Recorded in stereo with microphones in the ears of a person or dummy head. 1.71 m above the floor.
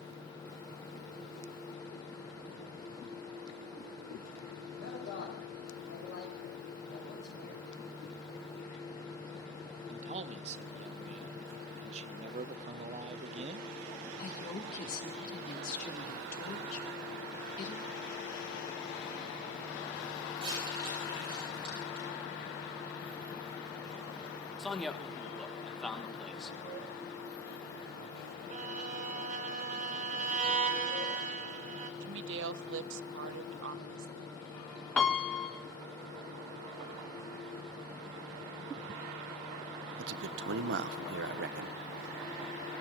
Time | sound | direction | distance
4.7 | a man speaking | 70° left (ahead or behind) | 5 m
9.9 | a man speaking | 40° right (ahead or behind) | 0.7 m
14.2 | a woman speaking | 50° left (ahead or behind) | 3.5 m
20.4 | crumpling | 25° right (ahead or behind) | 7 m
24.6 | a man speaking | centre (ahead or behind) | 1.5 m
28.5 | a violin | 40° right (ahead or behind) | 1.0 m
32.0 | a woman speaking | 80° right | 0.6 m
35.0 | a piano | 10° left (ahead or behind) | 0.6 m
40.0 | a man speaking | 70° right (ahead or behind) | 0.8 m